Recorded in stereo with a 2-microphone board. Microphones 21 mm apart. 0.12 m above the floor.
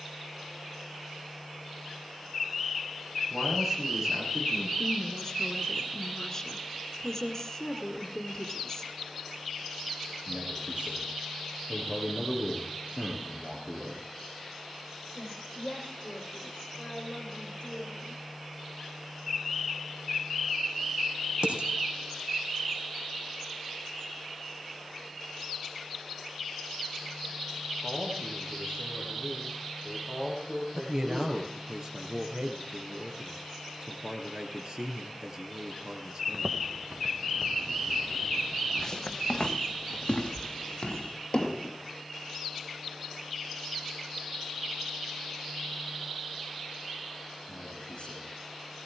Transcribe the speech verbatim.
While she was at the gate, In was, however, in Russia, possess several advantages. Never too certain. He'll tell you another word, turn and walk away. Yes, Dorothy, I love you dearly. Put me an hour to place my whole head within the opening, so far that I could see him as he lay upon his bed. Never too certain.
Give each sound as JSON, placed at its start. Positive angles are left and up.
{"t": 3.3, "sound": "a man speaking", "side_deg": -25, "distance_m": 8.5}
{"t": 4.8, "sound": "a woman speaking", "side_deg": 30, "distance_m": 1.5}
{"t": 10.3, "sound": "a man speaking", "side_deg": -40, "distance_m": 4.0}
{"t": 15.2, "sound": "a woman speaking", "side_deg": 40, "distance_m": 6.5}
{"t": 21.4, "sound": "dishes clattering", "side_deg": -75, "distance_m": 4.0}
{"t": 27.8, "sound": "a man speaking", "side_deg": -35, "distance_m": 4.5}
{"t": 30.8, "sound": "a man speaking", "side_deg": -40, "distance_m": 2.0}
{"t": 36.3, "sound": "footsteps", "side_deg": -65, "distance_m": 1.8}
{"t": 41.3, "sound": "hammering", "side_deg": 35, "distance_m": 2.0}
{"t": 47.5, "sound": "a man speaking", "side_deg": 45, "distance_m": 6.5}